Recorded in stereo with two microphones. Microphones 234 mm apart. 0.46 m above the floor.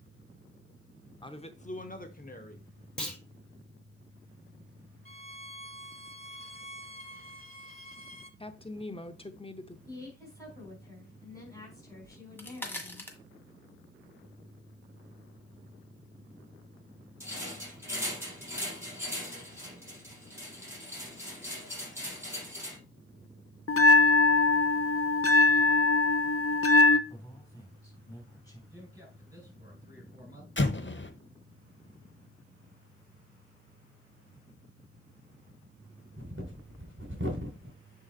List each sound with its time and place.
1.2 s a man speaking: 20° left (ahead or behind), 0.8 m; by 2.6 s 35° left (ahead or behind), 1.3 m
3.0 s a clunk: 5° left (ahead or behind), 1.7 m
5.0 s a violin: 60° right (ahead or behind), 0.9 m
8.4 s a woman speaking: 20° left (ahead or behind), 0.8 m
9.9 s a woman speaking: 15° left (ahead or behind), 4.5 m
12.0 s a crack: 10° left (ahead or behind), 1.6 m
17.2 s a rattle: 10° right (ahead or behind), 4.5 m
23.7 s a bell: 65° left (ahead or behind), 0.6 m
27.1 s a man speaking: 15° left (ahead or behind), 3 m
28.7 s a man speaking: 15° right (ahead or behind), 6 m
30.6 s an explosion: 50° left (ahead or behind), 0.7 m
36.2 s breathing: 50° right (ahead or behind), 2.5 m